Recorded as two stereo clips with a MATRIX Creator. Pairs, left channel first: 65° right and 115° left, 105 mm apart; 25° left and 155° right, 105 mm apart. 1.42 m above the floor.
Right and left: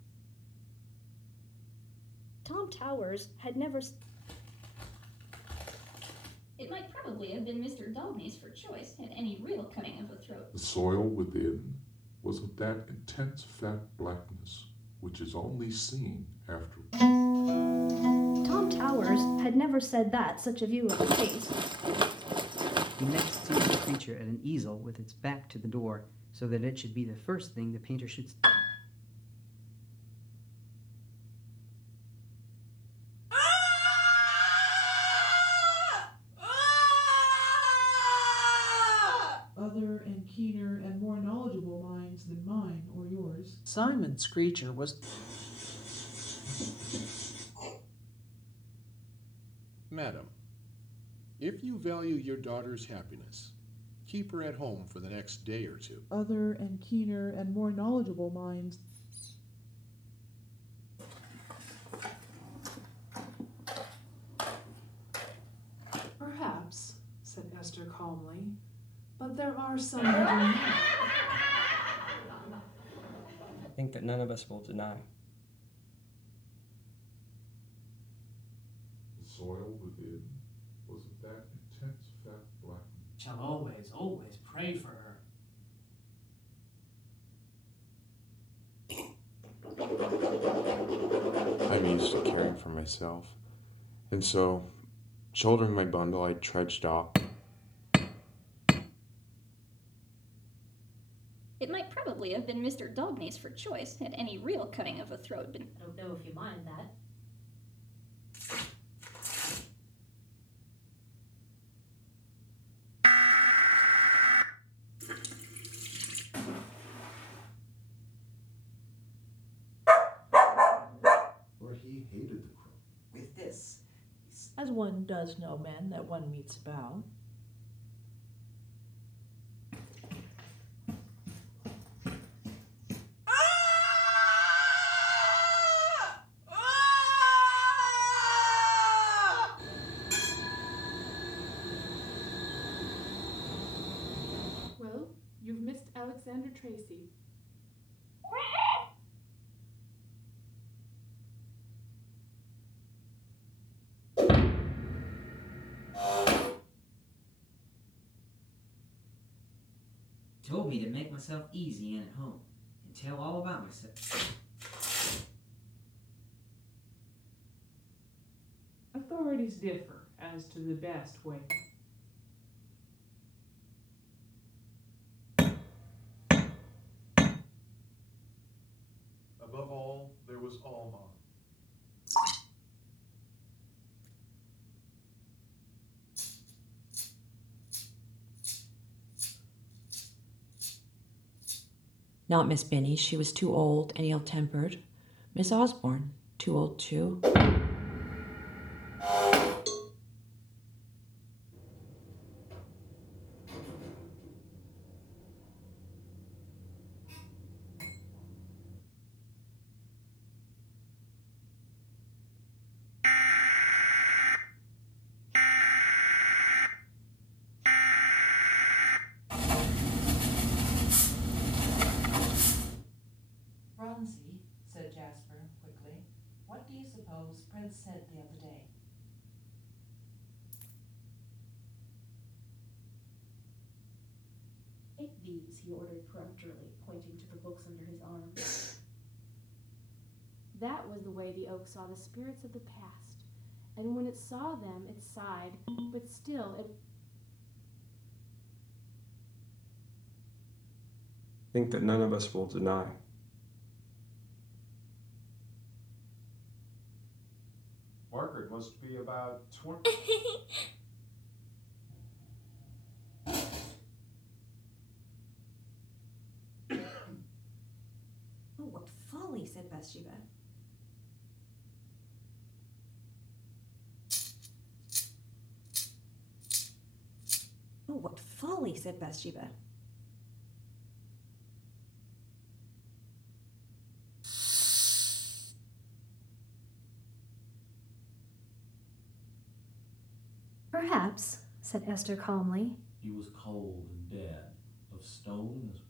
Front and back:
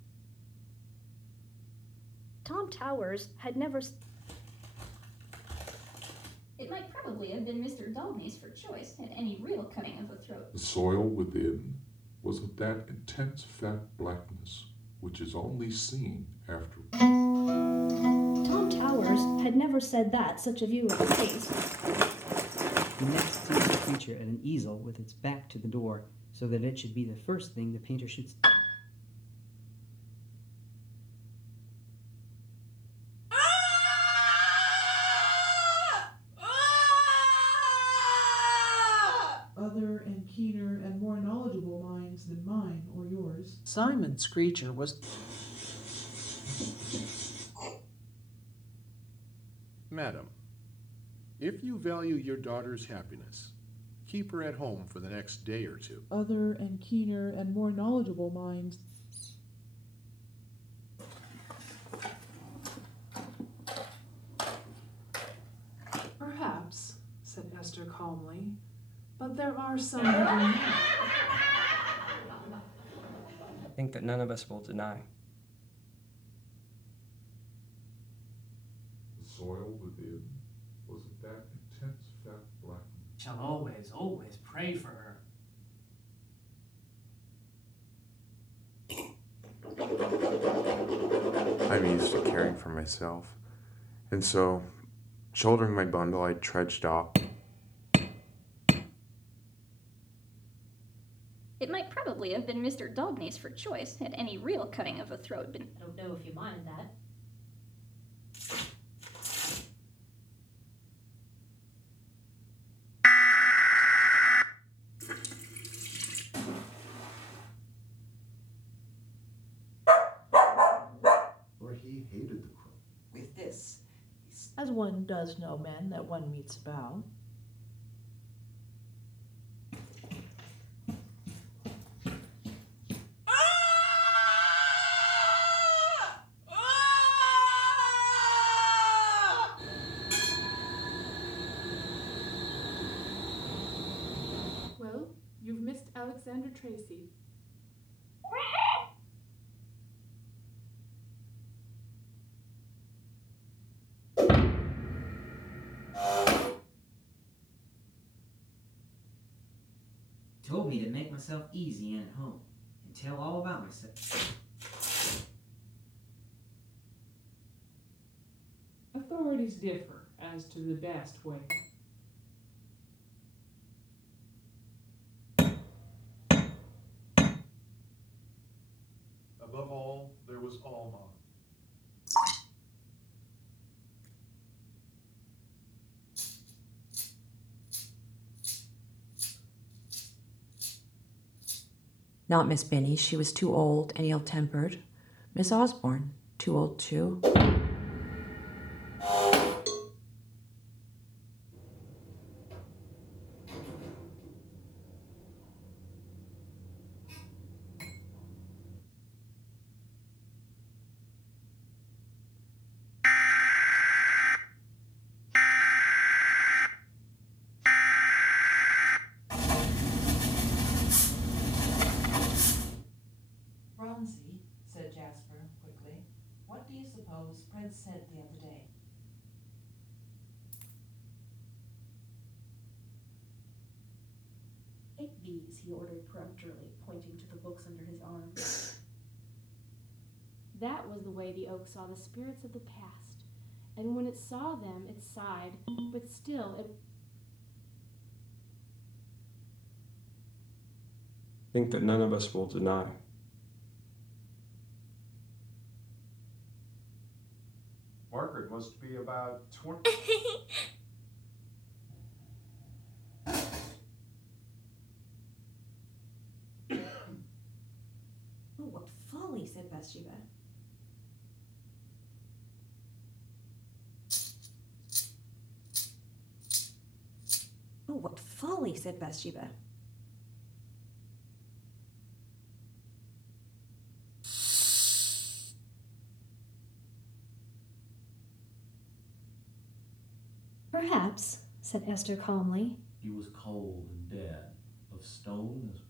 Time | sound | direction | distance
2.5 | a woman speaking | 55° right | 0.9 m
4.0 | a crack | 10° left | 3 m
6.6 | a woman speaking | 35° right | 7.5 m
10.5 | a man speaking | 10° right | 2.5 m
16.9 | a guitar | 100° left | 3 m
18.4 | a woman speaking | 35° left | 1.8 m
20.9 | a rattle | 140° left | 0.6 m
23.0 | a man speaking | 30° left | 0.7 m
28.4 | a piano | 70° left | 2.5 m
33.3 | a scream | 10° right | 7 m
39.6 | a woman speaking | 35° right | 7.5 m
43.7 | a woman speaking | 20° right | 0.9 m
45.0 | scissors | straight ahead | 6.5 m
47.5 | writing | 45° right | 1.8 m
49.9 | a man speaking | 130° left | 0.9 m
56.1 | a woman speaking | 10° right | 0.5 m
58.9 | a squeak | 40° left | 6 m
61.0 | footsteps | 80° left | 4.5 m
66.2 | a woman speaking | 15° right | 3 m
70.0 | laughter | 10° left | 7 m
73.8 | a man speaking | 65° right | 0.9 m
79.2 | a man speaking | 15° right | 6 m
83.2 | a man speaking | 30° right | 3.5 m
88.9 | a whoosh | 15° right | 8 m
91.7 | a man speaking | 45° right | 0.7 m
97.2 | hammering | 165° right | 0.6 m
101.6 | a woman speaking | 120° left | 1.3 m
105.8 | a woman speaking | 5° left | 8 m
108.3 | tearing paper | straight ahead | 1.4 m
113.0 | an alarm | 105° left | 0.6 m
115.0 | a running tap | 85° left | 1.9 m
116.3 | a splash | 10° left | 4 m
119.9 | a dog barking | 25° left | 2.0 m
121.6 | a man speaking | 30° right | 7.5 m
123.1 | a man speaking | 5° right | 9 m
124.6 | a woman speaking | 75° left | 1.2 m
129.7 | running footsteps | 35° left | 6.5 m
133.3 | a scream | 50° left | 5.5 m
139.6 | a bell | 5° right | 4.5 m
144.8 | a woman speaking | 90° left | 3 m
148.2 | a bird | 100° left | 1.9 m
154.2 | breaking glass | 25° right | 4 m
160.4 | a man speaking | 30° right | 8.5 m
164.0 | tearing paper | 20° left | 4 m
168.9 | a woman speaking | 35° left | 3 m
171.5 | cutlery clinking | 85° left | 2.0 m
175.4 | hammering | 30° left | 2 m
179.4 | a man speaking | 5° left | 7 m
182.1 | dripping | 40° right | 7.5 m
186.2 | a dropped coin | straight ahead | 5 m
192.3 | a woman speaking | 90° left | 0.9 m
197.2 | breaking glass | 30° left | 2.5 m
199.7 | a cowbell | 135° left | 1.2 m
201.5 | a buzzer | 5° right | 6.5 m
207.8 | cutlery clinking | 10° right | 6.5 m
213.0 | an alarm | 110° left | 0.7 m
219.3 | writing | 75° left | 5 m
223.8 | a woman speaking | 15° left | 7.5 m
230.5 | a dropped coin | 15° right | 4 m
235.0 | a woman speaking | 15° right | 8 m
238.4 | breathing | 80° left | 5.5 m
240.5 | a woman speaking | 60° left | 2.5 m
245.7 | a ringtone | 170° left | 0.8 m
251.5 | a man speaking | 65° left | 1.4 m
258.1 | a man speaking | 20° right | 8.5 m
259.8 | a giggle | 60° right | 0.9 m
261.9 | a pop | 30° right | 4.5 m
266.7 | a cough | 25° left | 5 m
268.6 | a woman speaking | 25° left | 3 m
274.1 | a dropped coin | 20° left | 1.4 m
277.9 | a woman speaking | 115° left | 1.3 m
284.2 | a hiss | 160° left | 0.6 m
290.7 | a woman speaking | 40° left | 1.3 m
293.0 | a man speaking | 25° right | 7.5 m